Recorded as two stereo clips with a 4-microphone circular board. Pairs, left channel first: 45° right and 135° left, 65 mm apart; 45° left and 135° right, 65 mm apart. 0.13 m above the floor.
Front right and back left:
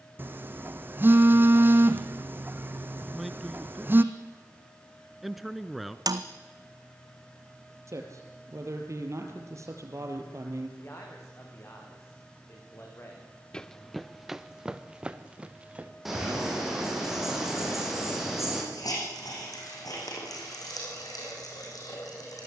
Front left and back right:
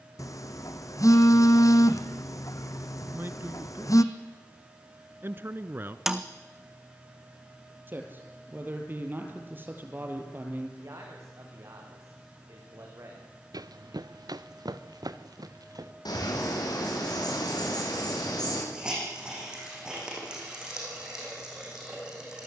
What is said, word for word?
Might do you good. And turning round. Six. Whether it be natural to such a body, I mean... The iris of the eyes is blood red.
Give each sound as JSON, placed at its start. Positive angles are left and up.
{"t": 0.2, "sound": "a phone buzzing", "azimuth_deg": 80, "distance_m": 1.2}
{"t": 3.0, "sound": "a man speaking", "azimuth_deg": -135, "distance_m": 1.2}
{"t": 6.1, "sound": "a snare drum", "azimuth_deg": 140, "distance_m": 1.4}
{"t": 7.9, "sound": "a man speaking", "azimuth_deg": 170, "distance_m": 4.0}
{"t": 10.8, "sound": "a man speaking", "azimuth_deg": -90, "distance_m": 8.5}
{"t": 13.5, "sound": "running footsteps", "azimuth_deg": -120, "distance_m": 0.8}
{"t": 16.1, "sound": "a bird", "azimuth_deg": 50, "distance_m": 9.0}
{"t": 18.7, "sound": "a hiss", "azimuth_deg": -55, "distance_m": 8.0}